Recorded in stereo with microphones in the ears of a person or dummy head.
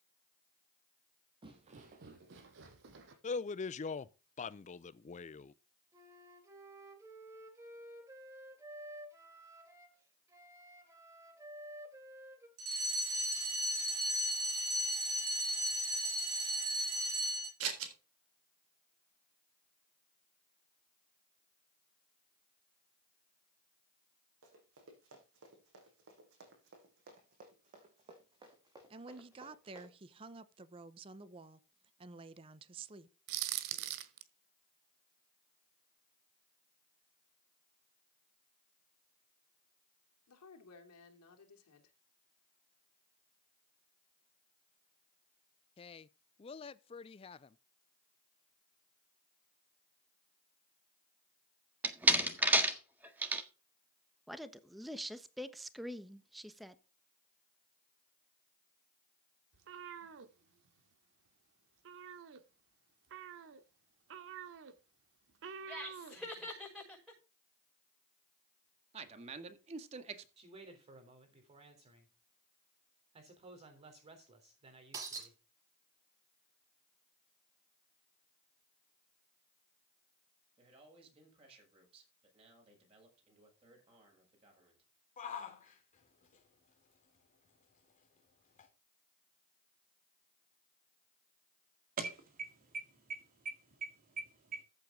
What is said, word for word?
Who it is your bundle that wail? And when he got there, he hung up the robes on the wall and lay down to sleep. The hardware man nodded his head. Hey, we'll let Ferdy have him. What a delicious big screen, she said. I demand an instant exp- She waited for a moment before answering. I suppose I'm less restless than I used to be. There had always been pressure groups, but now they developed into a third arm of the government. Fuck!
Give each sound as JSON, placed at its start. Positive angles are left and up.
{"t": 1.4, "sound": "footsteps", "side_deg": -30, "distance_m": 2.0}
{"t": 3.2, "sound": "a man speaking", "side_deg": 30, "distance_m": 0.5}
{"t": 5.9, "sound": "a flute", "side_deg": -20, "distance_m": 2.5}
{"t": 12.6, "sound": "a fire alarm", "side_deg": -80, "distance_m": 5.0}
{"t": 17.6, "sound": "scissors", "side_deg": -85, "distance_m": 4.5}
{"t": 24.4, "sound": "running footsteps", "side_deg": -75, "distance_m": 6.0}
{"t": 28.9, "sound": "a woman speaking", "side_deg": -30, "distance_m": 0.9}
{"t": 33.3, "sound": "a crack", "side_deg": -60, "distance_m": 1.5}
{"t": 40.3, "sound": "a woman speaking", "side_deg": 80, "distance_m": 3.0}
{"t": 45.8, "sound": "a woman speaking", "side_deg": 25, "distance_m": 0.5}
{"t": 51.8, "sound": "a door slam", "side_deg": -15, "distance_m": 1.6}
{"t": 54.3, "sound": "a woman speaking", "side_deg": -5, "distance_m": 1.1}
{"t": 59.5, "sound": "a cat meowing", "side_deg": -70, "distance_m": 1.3}
{"t": 65.7, "sound": "laughter", "side_deg": 0, "distance_m": 6.0}
{"t": 68.9, "sound": "a man speaking", "side_deg": -40, "distance_m": 1.9}
{"t": 70.4, "sound": "a man speaking", "side_deg": -35, "distance_m": 3.5}
{"t": 74.9, "sound": "breaking glass", "side_deg": -25, "distance_m": 3.0}
{"t": 80.6, "sound": "a man speaking", "side_deg": -35, "distance_m": 7.0}
{"t": 85.2, "sound": "a shout", "side_deg": 35, "distance_m": 3.5}
{"t": 92.0, "sound": "an alarm", "side_deg": -45, "distance_m": 1.9}